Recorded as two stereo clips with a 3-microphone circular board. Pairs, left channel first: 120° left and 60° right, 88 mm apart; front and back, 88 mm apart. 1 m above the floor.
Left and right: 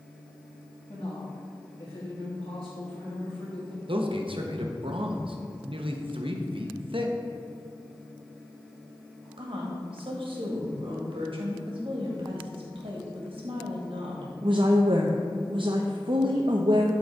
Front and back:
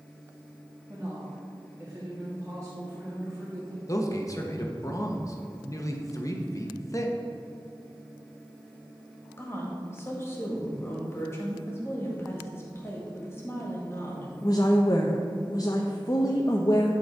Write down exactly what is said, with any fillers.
But now, if it had been possible for him to forget them. Those gates are made of bronze, nearly three feet thick. Gone so soon, groaned Bertram, as William passed his plate with a smiling nod. Was I aware? Was I fully aware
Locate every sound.
0.9 s a woman speaking: 115° left, 1.6 m
3.9 s a man speaking: 55° right, 0.9 m
9.4 s a woman speaking: 60° right, 1.8 m
14.4 s a woman speaking: 45° right, 0.6 m